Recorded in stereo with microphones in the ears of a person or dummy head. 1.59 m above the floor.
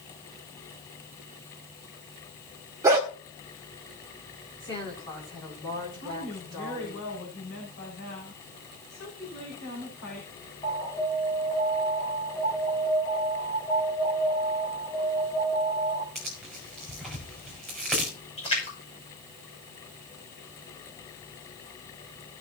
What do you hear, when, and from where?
2.8 s a dog barking: 15° right (ahead or behind), 1.9 m
4.6 s a woman speaking: 20° left (ahead or behind), 4.5 m
6.0 s a woman speaking: 65° left (ahead or behind), 6 m
10.6 s an alarm: 30° left (ahead or behind), 6 m
16.1 s tearing paper: centre (ahead or behind), 4.5 m
18.4 s a splash: 35° left (ahead or behind), 6.5 m